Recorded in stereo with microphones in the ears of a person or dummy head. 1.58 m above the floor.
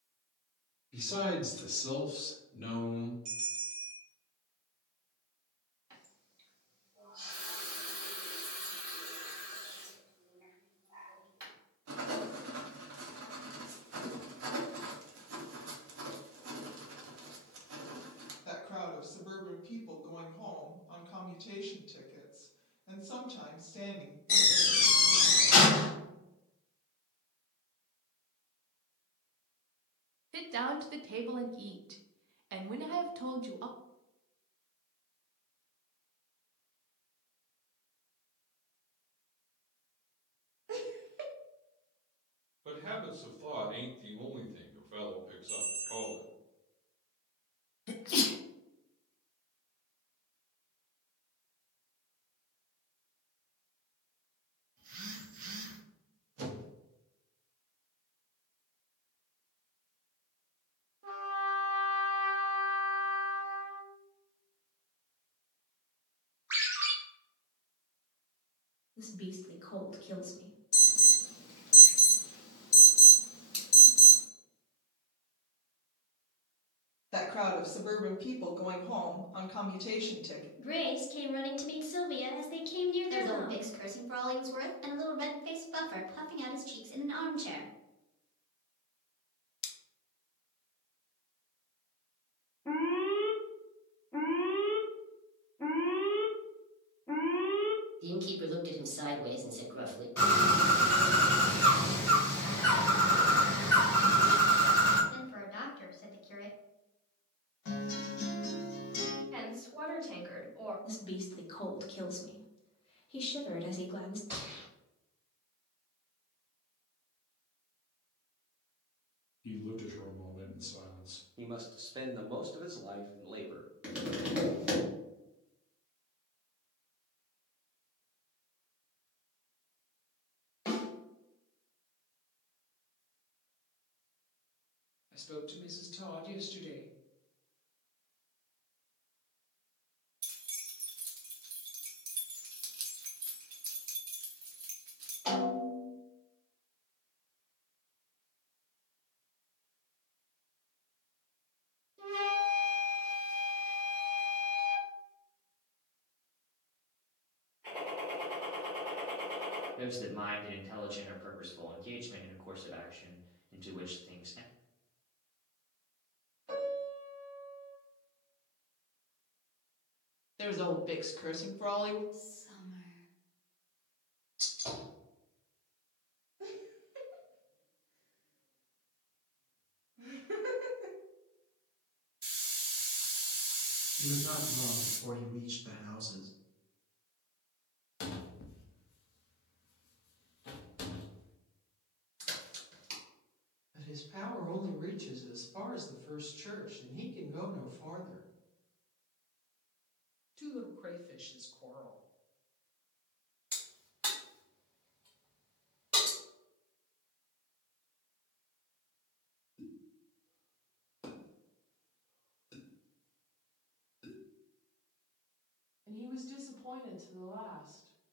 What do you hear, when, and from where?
0.9 s a man speaking: 5° left (ahead or behind), 1.0 m; by 3.1 s 70° left (ahead or behind), 1.4 m
3.2 s a bell: 80° right, 1.3 m
5.9 s a running tap: 20° right (ahead or behind), 1.5 m
11.9 s writing: 85° right, 0.8 m
18.4 s a woman speaking: 30° left (ahead or behind), 1.3 m
24.3 s a door slam: 50° left (ahead or behind), 1.4 m
30.3 s a woman speaking: 60° right (ahead or behind), 0.5 m
40.7 s laughter: 60° right (ahead or behind), 0.6 m
42.6 s a man speaking: 40° right (ahead or behind), 0.8 m
45.5 s a bell: 40° right (ahead or behind), 0.9 m
47.9 s a sneeze: 55° left (ahead or behind), 0.7 m
54.8 s a phone buzzing: 50° right (ahead or behind), 0.6 m
56.4 s a whoosh: 60° right (ahead or behind), 0.8 m
61.0 s a trumpet: 80° right, 0.7 m
66.5 s a ringtone: 10° right (ahead or behind), 1.9 m
69.0 s a woman speaking: 40° left (ahead or behind), 1.0 m
70.7 s an alarm: 20° left (ahead or behind), 0.8 m
73.5 s scissors: 10° right (ahead or behind), 1.9 m
77.1 s a woman speaking: 30° left (ahead or behind), 0.9 m
80.6 s a woman speaking: 45° left (ahead or behind), 1.0 m
83.1 s a woman speaking: 80° right, 1.0 m
89.6 s scissors: 60° left (ahead or behind), 0.6 m
92.7 s an alarm: 10° left (ahead or behind), 0.9 m
98.0 s a woman speaking: 65° right (ahead or behind), 1.2 m
100.2 s a bird: 10° left (ahead or behind), 1.3 m
105.1 s a woman speaking: 55° left (ahead or behind), 1.0 m
107.7 s a guitar: 65° left (ahead or behind), 0.9 m
109.3 s a woman speaking: 15° right (ahead or behind), 1.7 m
110.8 s a woman speaking: 35° left (ahead or behind), 1.1 m
114.3 s a gunshot: 10° right (ahead or behind), 1.9 m
119.4 s a man speaking: 65° left (ahead or behind), 1.7 m
121.4 s a man speaking: 25° right (ahead or behind), 0.6 m
123.8 s tapping: 5° right (ahead or behind), 1.0 m
130.7 s a snare drum: 20° left (ahead or behind), 1.1 m
135.1 s a woman speaking: 60° left (ahead or behind), 1.0 m
140.2 s keys jangling: 55° right (ahead or behind), 0.8 m
145.3 s a snare drum: 5° right (ahead or behind), 1.3 m
152.0 s a flute: 30° right (ahead or behind), 1.1 m
157.6 s a gunshot: 15° right (ahead or behind), 1.6 m
159.8 s a man speaking: 15° right (ahead or behind), 0.5 m
166.5 s a piano: 30° right (ahead or behind), 1.6 m
170.4 s a woman speaking: 35° left (ahead or behind), 0.9 m
172.1 s whispering: 65° left (ahead or behind), 1.3 m
174.4 s a gunshot: 15° right (ahead or behind), 1.8 m
176.4 s laughter: 65° right (ahead or behind), 1.1 m
182.2 s a hiss: 55° right (ahead or behind), 1.2 m
184.0 s a man speaking: 80° right, 1.6 m
188.0 s a cupboard door: 55° left (ahead or behind), 0.5 m
192.2 s a crack: 50° right (ahead or behind), 1.3 m
193.7 s a woman speaking: 15° right (ahead or behind), 1.7 m
200.4 s a woman speaking: centre (ahead or behind), 0.9 m
203.5 s a crack: 15° right (ahead or behind), 1.7 m
209.6 s a pop: 20° left (ahead or behind), 1.3 m
215.9 s a woman speaking: 20° right (ahead or behind), 0.9 m